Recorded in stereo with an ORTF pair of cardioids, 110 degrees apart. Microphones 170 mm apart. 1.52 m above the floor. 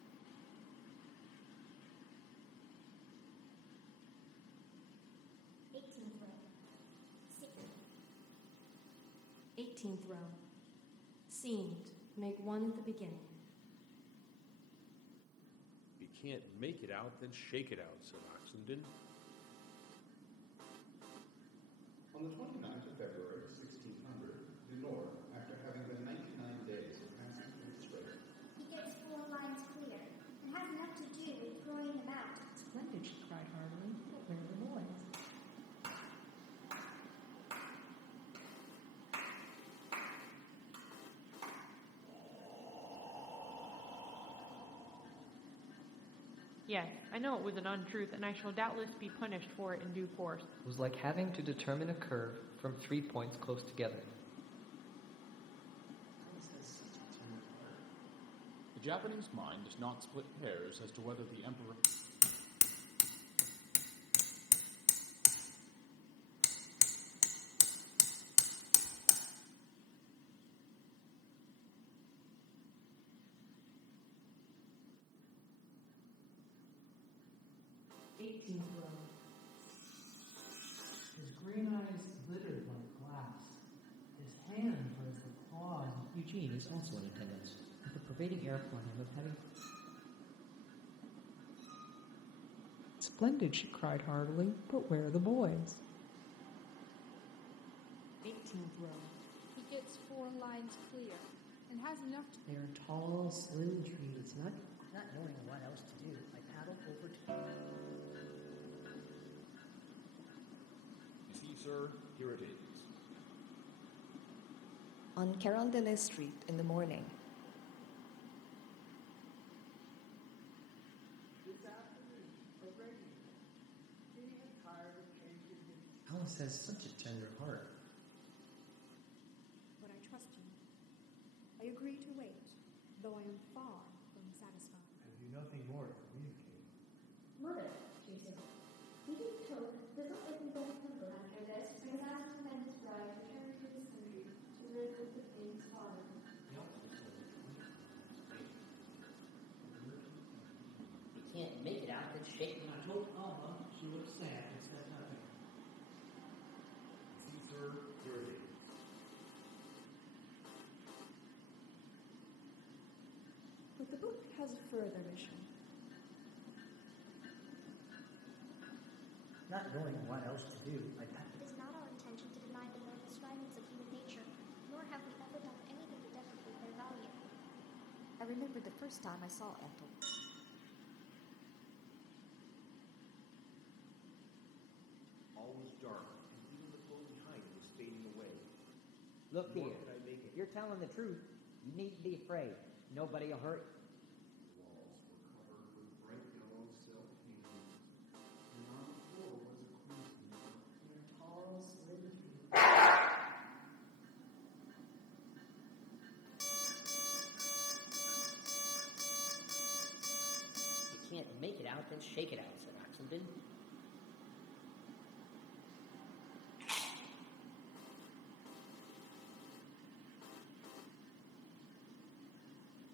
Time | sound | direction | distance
5.7 | a woman speaking | 70° right | 2 m
7.6 | a snare drum | 65° right | 4 m
9.6 | a woman speaking | straight ahead | 1.9 m
16.0 | a man speaking | 60° left | 0.5 m
22.1 | a man speaking | 50° right | 5 m
28.6 | a woman speaking | 25° left | 3.5 m
32.6 | a woman speaking | 65° right | 1.8 m
35.1 | a clap | 35° right | 4.5 m
42.0 | breathing | 15° right | 3.5 m
46.7 | a woman speaking | 5° right | 0.7 m
50.6 | a man speaking | 5° right | 1.0 m
56.2 | a man speaking | 70° right | 3.5 m
58.8 | a man speaking | 30° right | 0.7 m
61.8 | hammering | 45° left | 0.8 m
78.2 | a woman speaking | 10° right | 5.5 m
79.6 | sawing | 15° right | 6.5 m
81.2 | a woman speaking | 25° left | 4.5 m
86.1 | a man speaking | 35° right | 1.0 m
89.5 | a clink | 35° right | 5 m
93.0 | a woman speaking | 35° left | 0.5 m
98.2 | a woman speaking | 40° left | 1.2 m
99.6 | a woman speaking | 30° left | 0.5 m
102.5 | a woman speaking | 55° right | 1.4 m
104.9 | a man speaking | 60° left | 1.3 m
107.3 | a guitar | 35° right | 0.8 m
111.3 | a man speaking | 40° left | 1.3 m
115.2 | a woman speaking | 70° left | 0.5 m
121.4 | a woman speaking | 10° right | 5.5 m
126.1 | a man speaking | 55° right | 0.9 m
129.8 | a woman speaking | 45° left | 0.9 m
135.0 | a man speaking | 15° right | 1.7 m
137.4 | a woman speaking | 15° left | 4 m
141.1 | a woman speaking | 65° right | 5.5 m
146.5 | a man speaking | 5° left | 5.5 m
151.2 | a man speaking | 45° left | 2.5 m
152.6 | a man speaking | 35° right | 5 m
157.1 | a man speaking | 15° right | 5.5 m
163.8 | a woman speaking | 55° left | 0.9 m
169.5 | a man speaking | 15° right | 2.5 m
171.3 | a woman speaking | 5° right | 1.3 m
178.2 | a woman speaking | 20° left | 0.7 m
180.0 | a clink | 60° right | 2 m
185.3 | a man speaking | 50° left | 1.7 m
189.3 | a man speaking | 45° left | 0.5 m
194.5 | a man speaking | 65° right | 4.5 m
200.8 | a woman speaking | 25° right | 5 m
202.5 | a dog barking | 65° left | 3.5 m
206.4 | an alarm clock | straight ahead | 2.5 m
210.9 | a man speaking | 40° left | 1.1 m
216.6 | chewing | straight ahead | 1.6 m